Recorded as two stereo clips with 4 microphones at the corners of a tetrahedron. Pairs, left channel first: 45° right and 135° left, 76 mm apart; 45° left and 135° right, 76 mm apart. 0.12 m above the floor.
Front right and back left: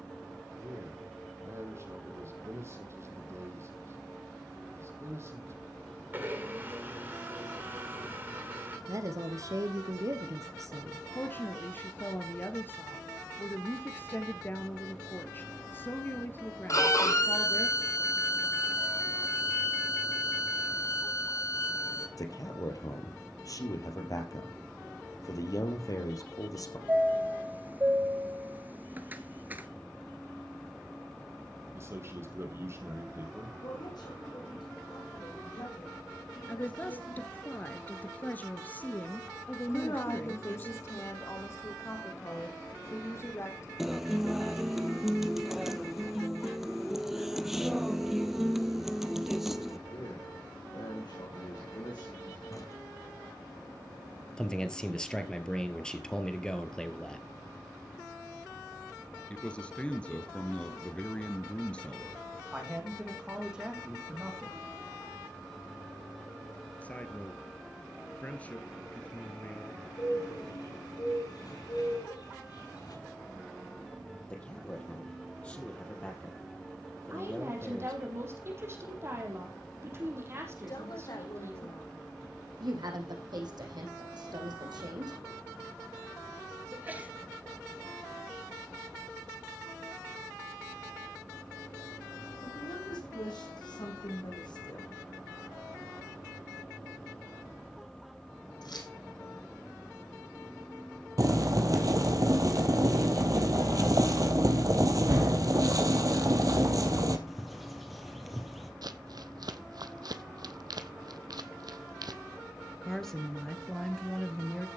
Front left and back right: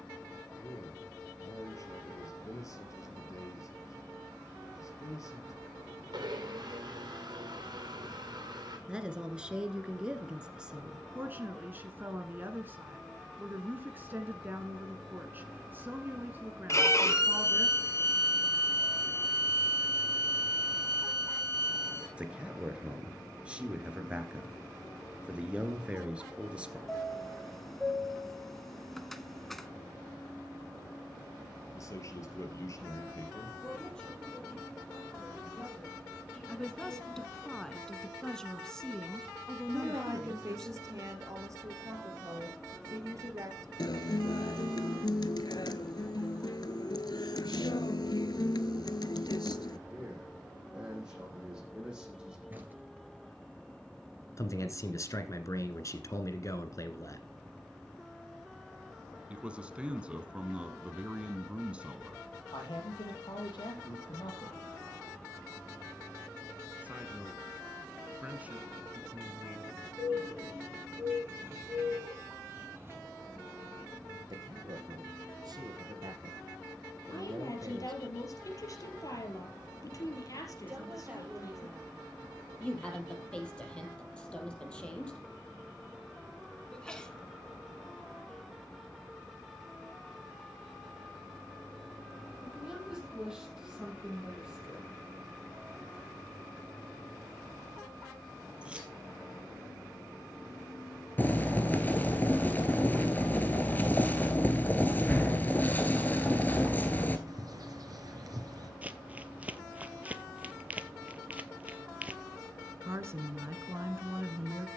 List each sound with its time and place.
0.6 s a man speaking: 85° left, 2.5 m
6.1 s a blender: 160° right, 3 m
8.9 s a woman speaking: 150° left, 1.7 m
11.2 s a woman speaking: 90° right, 1.3 m
16.7 s a violin: 5° right, 1.2 m
22.2 s a man speaking: 65° right, 2.0 m
26.9 s a chime: 130° left, 0.9 m
31.7 s a man speaking: 85° left, 2.5 m
33.6 s a woman speaking: 35° right, 3.5 m
36.5 s a woman speaking: 25° right, 1.1 m
39.7 s a woman speaking: 95° right, 2.5 m
43.8 s a guitar: 50° left, 0.6 m
49.9 s a man speaking: 55° right, 7.5 m
52.5 s a crack: 75° right, 2.5 m
54.4 s a man speaking: 30° left, 1.5 m
59.3 s a man speaking: 90° right, 1.4 m
62.5 s a man speaking: 55° left, 3.5 m
66.8 s a man speaking: 90° right, 1.4 m
70.0 s a bird: 75° right, 8 m
74.3 s a man speaking: 115° right, 2.5 m
77.1 s a woman speaking: 85° left, 3.5 m
80.7 s a woman speaking: 65° right, 4.5 m
82.6 s a woman speaking: 120° left, 3.5 m
86.7 s a sneeze: 110° left, 1.8 m
92.4 s a woman speaking: 55° right, 4.5 m
98.6 s keys jangling: 60° right, 3 m
101.2 s boiling: 110° left, 1.5 m
107.3 s a bird: 135° right, 2 m
108.8 s crumpling: 155° left, 0.7 m
112.8 s a woman speaking: 125° right, 1.2 m